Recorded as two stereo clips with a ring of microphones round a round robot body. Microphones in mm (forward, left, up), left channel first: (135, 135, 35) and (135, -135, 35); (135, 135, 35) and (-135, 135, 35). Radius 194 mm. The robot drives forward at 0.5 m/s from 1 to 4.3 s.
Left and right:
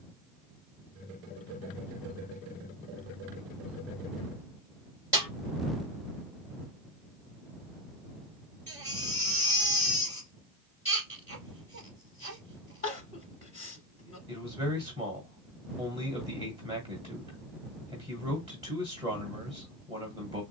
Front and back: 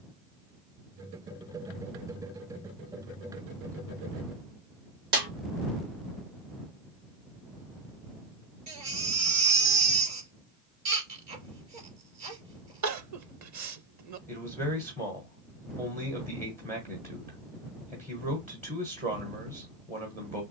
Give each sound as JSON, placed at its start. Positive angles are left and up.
{"t": 5.1, "sound": "a snare drum", "azimuth_deg": -165, "distance_m": 2.5}
{"t": 8.7, "sound": "a baby crying", "azimuth_deg": -175, "distance_m": 3.0}
{"t": 12.8, "sound": "crying", "azimuth_deg": 160, "distance_m": 0.6}
{"t": 14.3, "sound": "a man speaking", "azimuth_deg": -145, "distance_m": 1.6}